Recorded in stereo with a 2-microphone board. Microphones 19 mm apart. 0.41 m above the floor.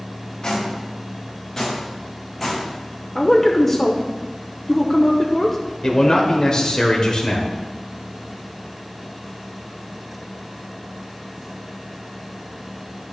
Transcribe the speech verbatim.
I want to consult. You will come up at once? It will not be necessary just now.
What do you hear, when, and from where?
0.4 s footsteps: 45° left (ahead or behind), 3 m; by 2.8 s centre (ahead or behind), 2.0 m
3.1 s a man speaking: 20° left (ahead or behind), 0.8 m
5.8 s a man speaking: 40° left (ahead or behind), 1.2 m